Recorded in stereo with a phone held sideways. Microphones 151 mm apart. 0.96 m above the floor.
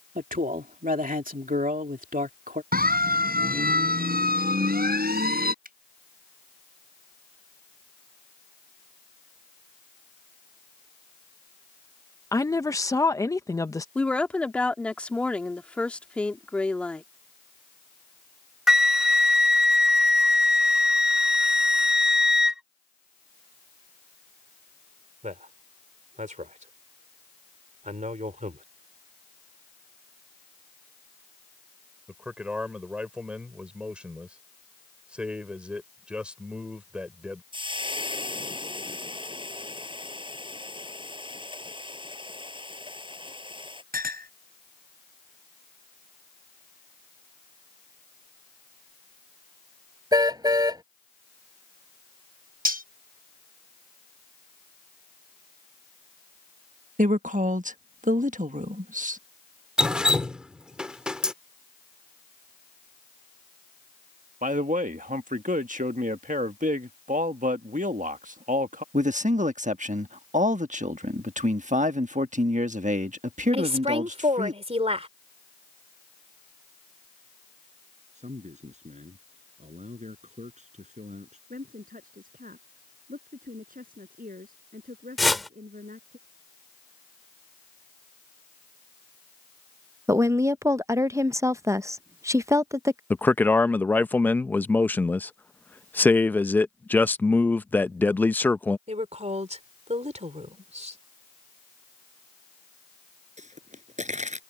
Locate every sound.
0.1 s a man speaking: 65° right (ahead or behind)
2.7 s a siren: 75° right (ahead or behind); by 5.5 s 85° right
5.6 s a finger snap: 75° right (ahead or behind)
12.3 s a woman speaking: 20° left (ahead or behind)
13.9 s a woman speaking: 10° left (ahead or behind)
18.7 s a flute: 5° right (ahead or behind)
25.2 s a man speaking: 55° right (ahead or behind)
32.1 s a man speaking: 5° right (ahead or behind)
37.5 s frying: 35° right (ahead or behind)
43.9 s a clink: 85° right
50.1 s a car horn: 25° right (ahead or behind)
52.6 s cutlery clinking: 75° right (ahead or behind)
57.0 s a woman speaking: 60° right (ahead or behind)
59.8 s dripping: 5° right (ahead or behind)
64.4 s a man speaking: 60° right (ahead or behind)
68.9 s a man speaking: 55° right (ahead or behind)
73.5 s a woman speaking: 45° right (ahead or behind)
78.2 s a man speaking: 50° right (ahead or behind)
81.5 s a woman speaking: 65° right (ahead or behind)
85.2 s a whoosh: centre (ahead or behind)
90.1 s a woman speaking: 20° right (ahead or behind)
93.1 s a man speaking: 10° left (ahead or behind)
98.9 s a woman speaking: 50° right (ahead or behind)
103.4 s a pop: 50° right (ahead or behind)